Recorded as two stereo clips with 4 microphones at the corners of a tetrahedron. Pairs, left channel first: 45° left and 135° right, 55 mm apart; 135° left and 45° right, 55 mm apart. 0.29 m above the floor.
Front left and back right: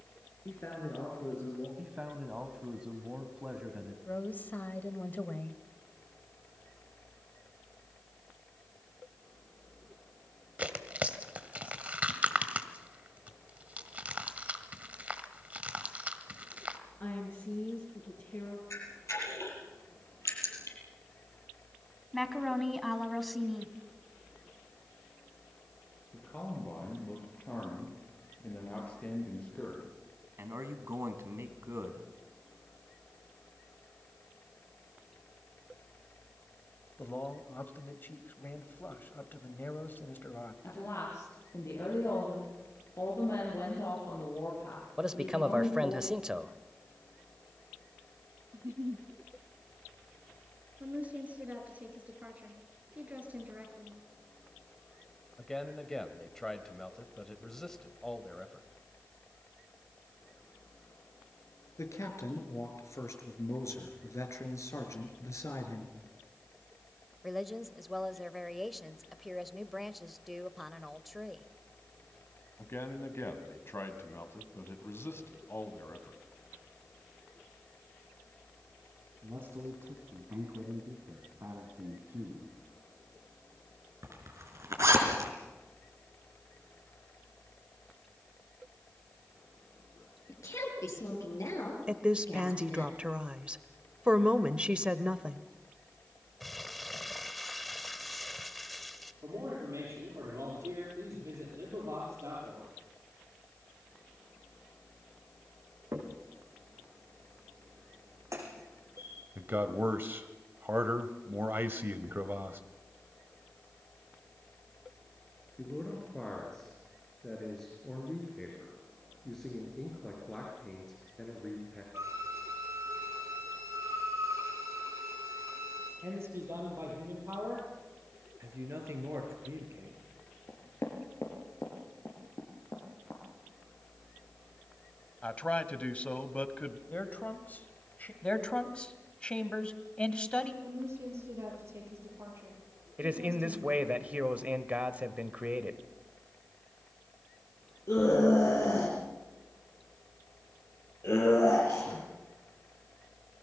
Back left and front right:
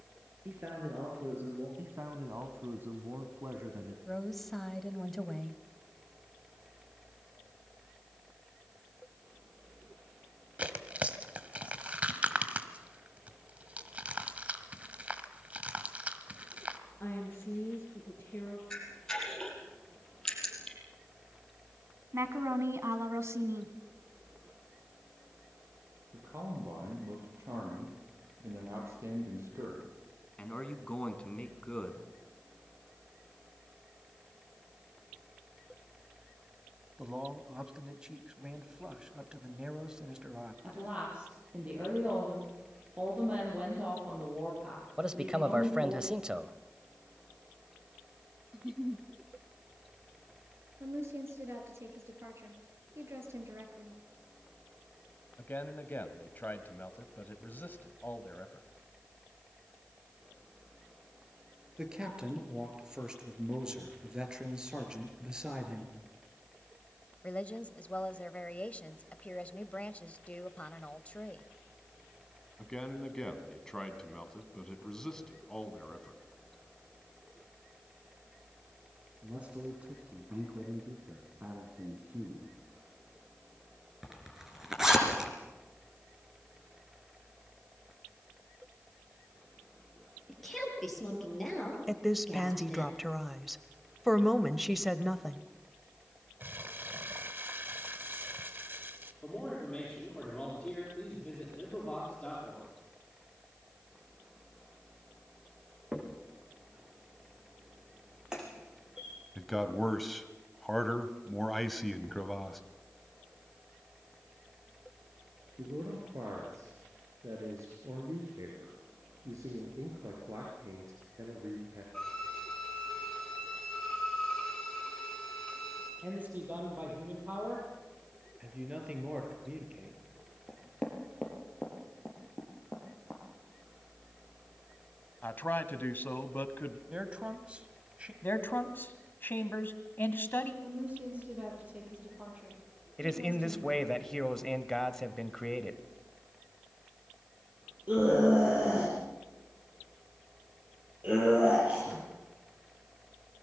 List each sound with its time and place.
0.5 s a man speaking: 5° left, 5.5 m
1.8 s a man speaking: 65° right, 1.8 m
4.0 s a woman speaking: 55° left, 1.3 m
10.6 s tearing paper: 90° right, 1.6 m
17.0 s a woman speaking: 80° left, 4 m
18.7 s a camera shutter: 60° left, 5.5 m
22.1 s a woman speaking: 45° right, 2 m
26.1 s a man speaking: 15° right, 7.5 m
30.4 s a man speaking: 155° right, 2.5 m
37.0 s a man speaking: 25° left, 1.9 m
40.6 s a woman speaking: 20° left, 6.5 m
45.0 s a man speaking: 80° right, 0.9 m
48.5 s a giggle: 125° right, 0.9 m
50.8 s a woman speaking: 75° right, 5 m
55.4 s a man speaking: 120° left, 1.6 m
61.8 s a man speaking: 30° left, 4.5 m
67.2 s a woman speaking: 135° left, 0.9 m
72.6 s a man speaking: 60° left, 2.5 m
79.2 s a man speaking: 105° right, 3 m
84.0 s a zipper: 125° right, 5 m
90.3 s a woman speaking: 50° left, 7.5 m
91.9 s a woman speaking: 125° right, 0.9 m
96.4 s crumpling: 45° right, 1.2 m
99.2 s a man speaking: 145° right, 9 m
105.9 s a crack: 120° right, 5 m
109.3 s a man speaking: 135° right, 1.1 m
115.6 s a man speaking: 35° right, 5 m
121.9 s a violin: 135° right, 9.5 m
126.0 s a man speaking: 100° right, 6.5 m
128.4 s a man speaking: 110° right, 5 m
130.5 s knocking: 55° left, 4 m
135.2 s a man speaking: 100° left, 1.5 m
136.9 s a man speaking: 10° left, 2.0 m
138.2 s a man speaking: 105° left, 2 m
140.6 s a woman speaking: 105° right, 8.5 m
143.0 s a man speaking: 150° right, 1.3 m
147.9 s a scream: 15° left, 6.5 m